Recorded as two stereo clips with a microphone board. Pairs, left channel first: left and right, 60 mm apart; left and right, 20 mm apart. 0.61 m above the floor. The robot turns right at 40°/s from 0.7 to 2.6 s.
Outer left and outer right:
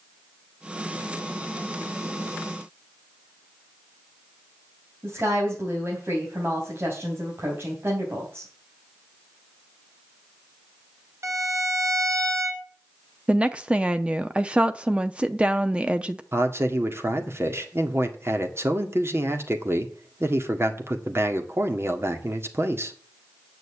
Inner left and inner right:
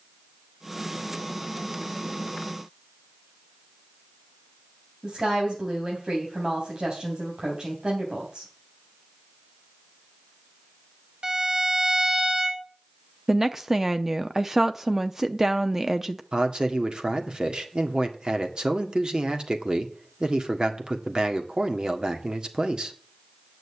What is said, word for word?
The sky was blue and free from all suggestions of approaching thunderbolts. The next thing I knew, I felt someone sit down on the edge of the... Pod said he would fry the fish and went at it so enthusiastically that he forgot to put the bag of cornmeal back in its place.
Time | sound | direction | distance
5.0 | a woman speaking | 35° right (ahead or behind) | 3.5 m
11.2 | a violin | 55° right (ahead or behind) | 1.8 m
13.3 | a woman speaking | 20° right (ahead or behind) | 0.6 m
16.3 | a man speaking | 45° right (ahead or behind) | 1.6 m